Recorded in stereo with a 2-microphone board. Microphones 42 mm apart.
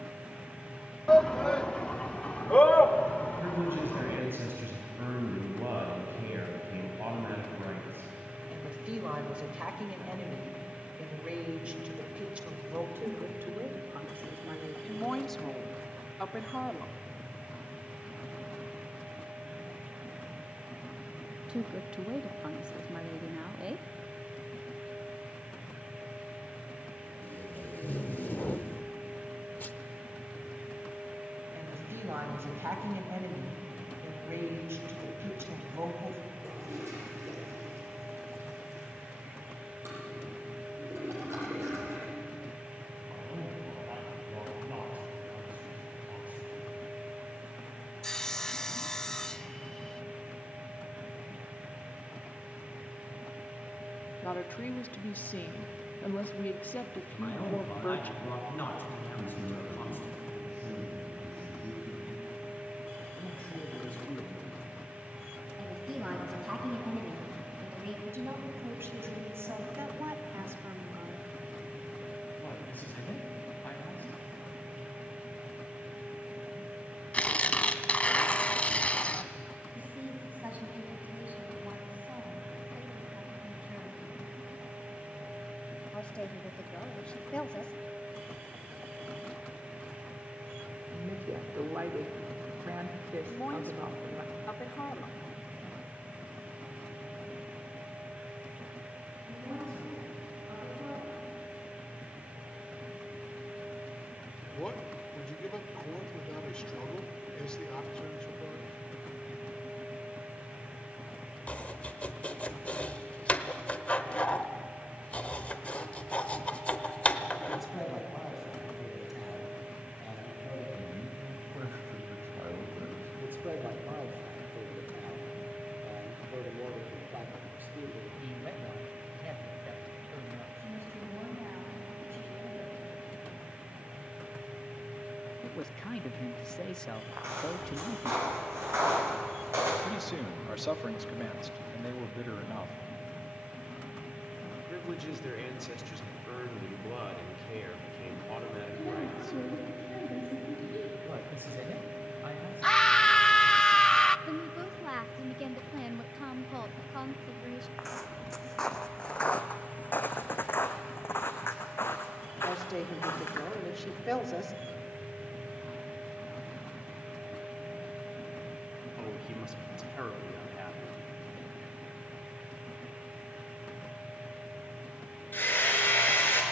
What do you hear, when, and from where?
1.1 s a shout: 10° left (ahead or behind), 1.1 m; by 4.2 s 40° left (ahead or behind), 2.5 m
3.2 s a man speaking: 60° right (ahead or behind), 3.5 m
8.5 s a woman speaking: 30° right (ahead or behind), 3 m
12.9 s a woman speaking: 60° right (ahead or behind), 2 m
14.8 s a woman speaking: 10° left (ahead or behind), 1.4 m
21.5 s a woman speaking: 25° right (ahead or behind), 0.7 m
27.2 s tape being pulled: 50° left (ahead or behind), 0.7 m
31.6 s a woman speaking: 75° right (ahead or behind), 3.5 m
36.4 s a toilet flushing: 75° right (ahead or behind), 8.5 m
43.0 s a man speaking: 35° right (ahead or behind), 4 m
48.0 s sawing: 15° left (ahead or behind), 0.5 m
54.2 s a woman speaking: 45° left (ahead or behind), 1.0 m
57.1 s a man speaking: 45° left (ahead or behind), 5.5 m
59.1 s a man speaking: 70° right (ahead or behind), 9 m
63.1 s a man speaking: 30° left (ahead or behind), 7.5 m
65.6 s a woman speaking: 45° right (ahead or behind), 4 m
68.0 s a woman speaking: 75° right (ahead or behind), 4 m
69.8 s a woman speaking: 70° right (ahead or behind), 1.5 m
72.4 s a woman speaking: 40° left (ahead or behind), 5 m
77.1 s tearing paper: 35° left (ahead or behind), 1.1 m
79.8 s a woman speaking: 40° right (ahead or behind), 4 m
85.9 s a woman speaking: 30° left (ahead or behind), 1.2 m
90.9 s a woman speaking: 65° right (ahead or behind), 1.2 m
93.2 s a woman speaking: 50° left (ahead or behind), 1.5 m
99.3 s a woman speaking: 85° right, 7 m
104.5 s a man speaking: 20° left (ahead or behind), 1.7 m
111.5 s chopping: 35° left (ahead or behind), 1.3 m
117.5 s a man speaking: 5° right (ahead or behind), 4.5 m
120.8 s a man speaking: 80° right, 3 m
123.2 s a man speaking: 50° right (ahead or behind), 2 m
128.2 s a man speaking: 25° right (ahead or behind), 2.5 m
130.6 s a woman speaking: 75° right (ahead or behind), 5.5 m
135.4 s a man speaking: 20° left (ahead or behind), 0.6 m
137.1 s footsteps: 80° right, 9 m; by 139.8 s 85° right, 11 m
139.8 s a man speaking: centre (ahead or behind), 1.2 m
144.5 s a man speaking: 10° right (ahead or behind), 2 m
148.7 s a woman speaking: 30° left (ahead or behind), 8 m
151.0 s a woman speaking: 55° right (ahead or behind), 3 m
152.6 s a scream: 15° left (ahead or behind), 0.6 m
154.3 s a woman speaking: 10° right (ahead or behind), 0.5 m
157.8 s footsteps: 5° right (ahead or behind), 1.8 m; by 163.4 s 80° left, 3.5 m
162.4 s a woman speaking: centre (ahead or behind), 1.7 m
169.0 s a man speaking: 20° right (ahead or behind), 1.8 m
175.3 s hammering: 50° left (ahead or behind), 7.5 m